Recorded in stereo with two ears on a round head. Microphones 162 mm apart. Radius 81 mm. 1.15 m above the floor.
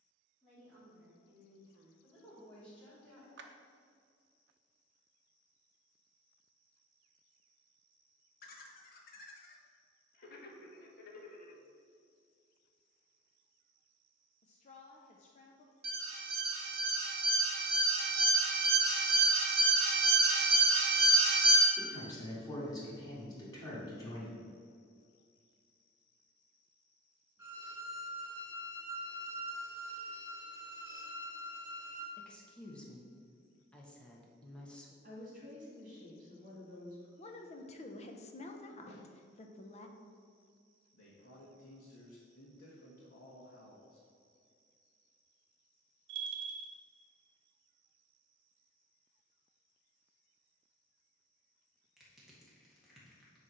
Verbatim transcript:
The little voice jumped out. The straw had scrambled. House and inform his companions to turn to join him. "Excuse me," I said in my sw- I was tracing the shapes of one of those. One of them, too, had smelled out that the la- They prodded Teamsters indifferent to all howls.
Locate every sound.
0.4 s a woman speaking: centre (ahead or behind), 2.5 m; by 1.9 s 20° right (ahead or behind), 2 m
2.0 s a woman speaking: 5° left (ahead or behind), 2.5 m
3.4 s a clap: 70° right (ahead or behind), 0.7 m
8.4 s laughter: 55° left (ahead or behind), 1.6 m
14.4 s a woman speaking: 40° left (ahead or behind), 0.7 m
15.8 s an alarm: 55° right (ahead or behind), 1.2 m
21.8 s a man speaking: 20° left (ahead or behind), 2.5 m
27.4 s a violin: 15° right (ahead or behind), 1.9 m
32.2 s a woman speaking: 5° left (ahead or behind), 1.2 m
35.0 s a woman speaking: 45° right (ahead or behind), 2.5 m
37.2 s a woman speaking: 35° left (ahead or behind), 0.8 m
38.9 s a snare drum: 40° left (ahead or behind), 1.6 m
40.9 s a man speaking: 55° left (ahead or behind), 1.6 m
46.1 s a bell: 70° right (ahead or behind), 1.1 m
52.0 s crushing: centre (ahead or behind), 1.7 m